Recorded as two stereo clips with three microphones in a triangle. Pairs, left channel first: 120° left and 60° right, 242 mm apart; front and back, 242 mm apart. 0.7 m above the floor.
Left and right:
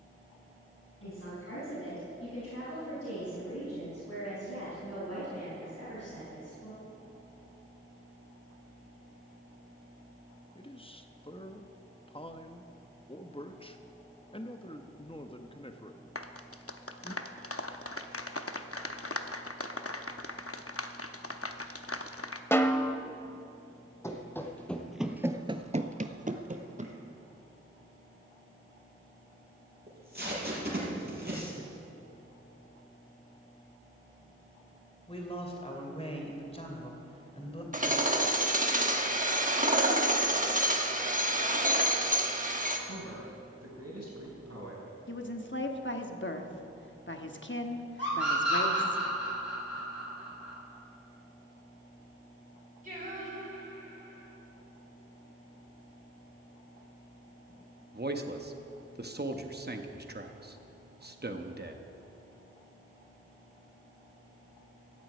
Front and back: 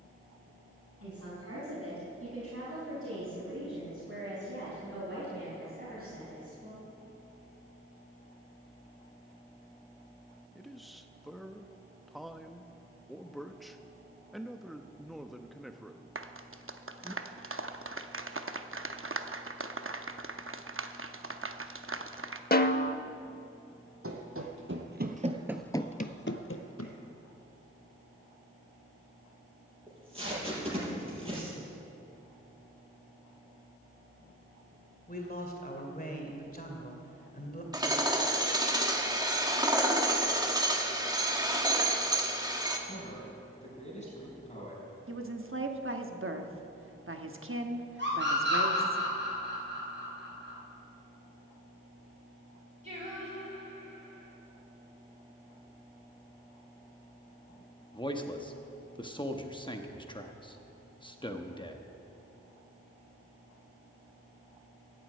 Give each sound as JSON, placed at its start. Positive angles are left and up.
{"t": 1.0, "sound": "a woman speaking", "azimuth_deg": 155, "distance_m": 5.5}
{"t": 10.6, "sound": "a man speaking", "azimuth_deg": 90, "distance_m": 0.6}
{"t": 16.1, "sound": "a clap", "azimuth_deg": 145, "distance_m": 0.7}
{"t": 22.5, "sound": "a snare drum", "azimuth_deg": 45, "distance_m": 0.6}
{"t": 24.0, "sound": "running footsteps", "azimuth_deg": -160, "distance_m": 1.9}
{"t": 29.9, "sound": "tape being pulled", "azimuth_deg": -110, "distance_m": 4.5}
{"t": 35.1, "sound": "a man speaking", "azimuth_deg": 55, "distance_m": 2.5}
{"t": 37.7, "sound": "hammering", "azimuth_deg": -110, "distance_m": 1.2}
{"t": 42.9, "sound": "a man speaking", "azimuth_deg": -60, "distance_m": 4.5}
{"t": 45.1, "sound": "a woman speaking", "azimuth_deg": 155, "distance_m": 1.1}
{"t": 48.0, "sound": "a scream", "azimuth_deg": 135, "distance_m": 5.5}
{"t": 52.8, "sound": "singing", "azimuth_deg": -120, "distance_m": 5.5}
{"t": 57.9, "sound": "a man speaking", "azimuth_deg": -60, "distance_m": 0.8}